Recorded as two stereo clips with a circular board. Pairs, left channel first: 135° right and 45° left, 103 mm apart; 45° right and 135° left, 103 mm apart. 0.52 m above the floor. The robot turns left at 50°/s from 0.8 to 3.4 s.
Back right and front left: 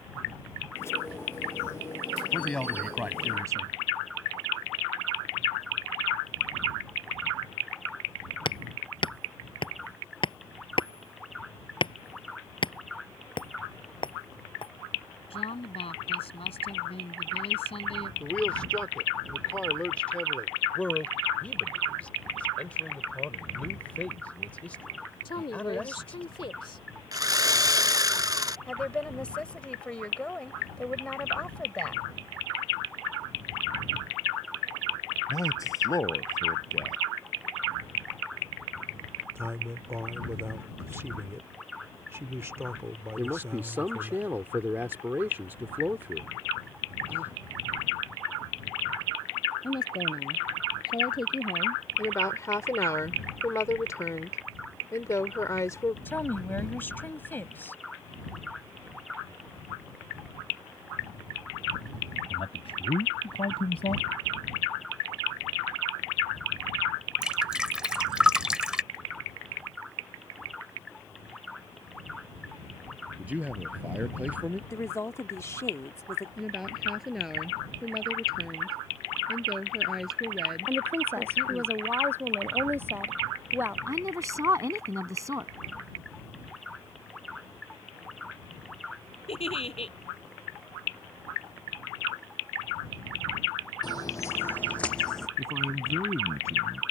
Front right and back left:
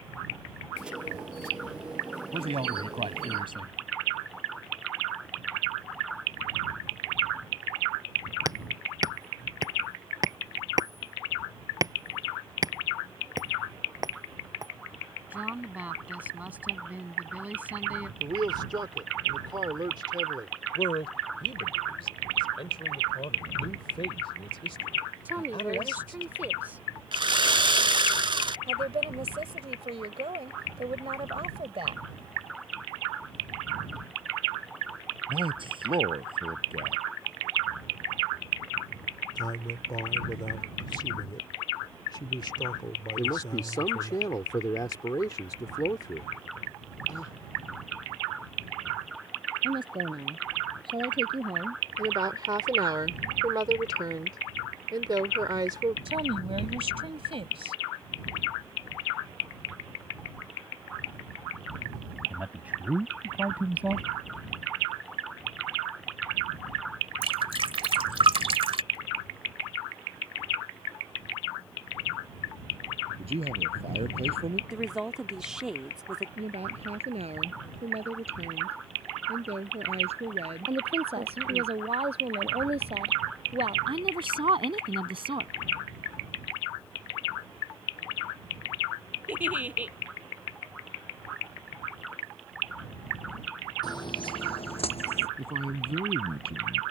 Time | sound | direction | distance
2.3 | a man speaking | 155° left | ?
8.4 | hammering | 170° right | ?
15.3 | a woman speaking | 150° right | ?
18.2 | a man speaking | 150° left | ?
20.8 | a man speaking | 60° right | ?
25.2 | a woman speaking | 155° right | ?
27.1 | sawing | 100° left | ?
28.7 | a woman speaking | 145° left | ?
35.3 | a man speaking | 170° left | ?
39.4 | a man speaking | 15° right | ?
43.2 | a man speaking | 15° right | ?
49.6 | a woman speaking | 175° left | ?
52.0 | a woman speaking | 170° left | ?
56.0 | a woman speaking | 155° left | ?
62.3 | a man speaking | 150° right | ?
67.2 | dripping | 125° left | ?
73.2 | a man speaking | 120° left | ?
74.7 | a woman speaking | 150° right | ?
76.4 | a woman speaking | 130° left | ?
80.7 | a woman speaking | 115° left | ?
83.9 | a woman speaking | 105° left | ?
89.3 | a giggle | 150° right | ?
93.8 | footsteps | 90° right | ?
95.4 | a man speaking | 105° left | ?